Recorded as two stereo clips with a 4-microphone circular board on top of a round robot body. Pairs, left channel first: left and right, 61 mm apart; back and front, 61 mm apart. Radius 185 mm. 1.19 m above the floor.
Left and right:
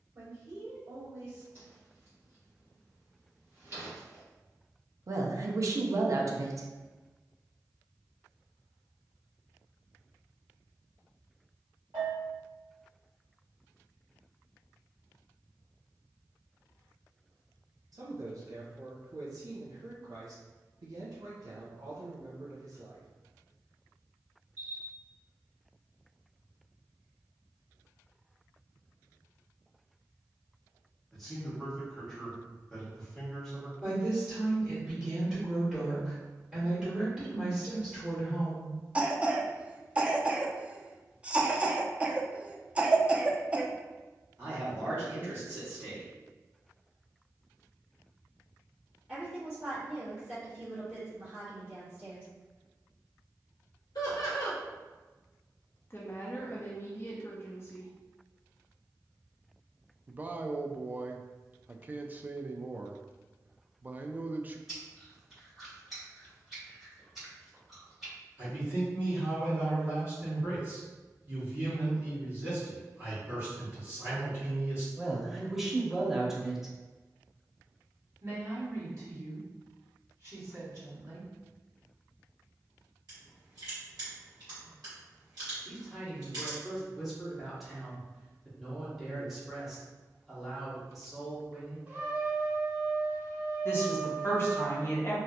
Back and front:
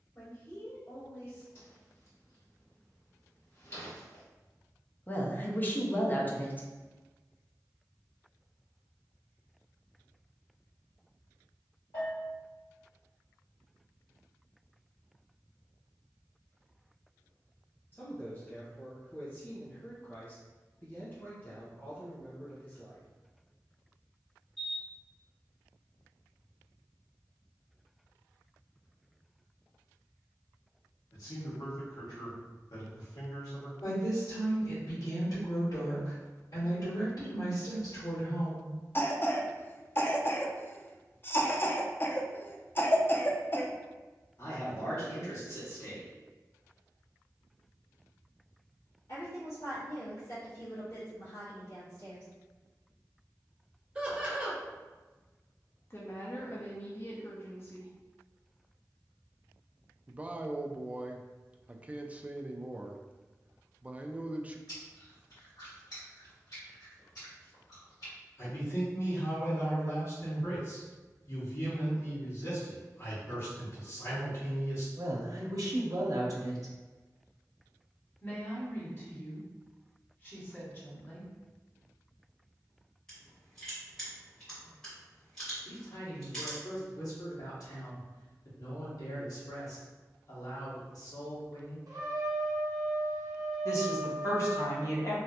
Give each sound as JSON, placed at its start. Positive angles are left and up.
{"t": 0.1, "sound": "a woman speaking", "azimuth_deg": -135, "distance_m": 1.9}
{"t": 1.6, "sound": "a whoosh", "azimuth_deg": -140, "distance_m": 1.7}
{"t": 5.1, "sound": "a woman speaking", "azimuth_deg": -125, "distance_m": 0.6}
{"t": 11.9, "sound": "a bell", "azimuth_deg": -140, "distance_m": 1.4}
{"t": 17.9, "sound": "a man speaking", "azimuth_deg": -120, "distance_m": 0.6}
{"t": 24.6, "sound": "a camera shutter", "azimuth_deg": -100, "distance_m": 0.9}
{"t": 31.1, "sound": "a man speaking", "azimuth_deg": 175, "distance_m": 1.5}
{"t": 33.8, "sound": "a woman speaking", "azimuth_deg": -170, "distance_m": 1.7}
{"t": 39.0, "sound": "a cough", "azimuth_deg": -150, "distance_m": 0.7}
{"t": 44.4, "sound": "a man speaking", "azimuth_deg": -140, "distance_m": 1.7}
{"t": 49.1, "sound": "a woman speaking", "azimuth_deg": -165, "distance_m": 1.5}
{"t": 54.0, "sound": "laughter", "azimuth_deg": 70, "distance_m": 1.0}
{"t": 55.9, "sound": "a woman speaking", "azimuth_deg": 135, "distance_m": 0.7}
{"t": 60.1, "sound": "a man speaking", "azimuth_deg": -50, "distance_m": 0.6}
{"t": 64.7, "sound": "chewing", "azimuth_deg": 180, "distance_m": 1.8}
{"t": 68.4, "sound": "a man speaking", "azimuth_deg": -140, "distance_m": 1.6}
{"t": 75.0, "sound": "a woman speaking", "azimuth_deg": -5, "distance_m": 1.0}
{"t": 78.2, "sound": "a woman speaking", "azimuth_deg": -125, "distance_m": 1.7}
{"t": 83.1, "sound": "crushing", "azimuth_deg": -105, "distance_m": 1.7}
{"t": 85.7, "sound": "a man speaking", "azimuth_deg": 180, "distance_m": 1.5}
{"t": 91.9, "sound": "a trumpet", "azimuth_deg": -25, "distance_m": 0.8}
{"t": 93.7, "sound": "a woman speaking", "azimuth_deg": 140, "distance_m": 0.8}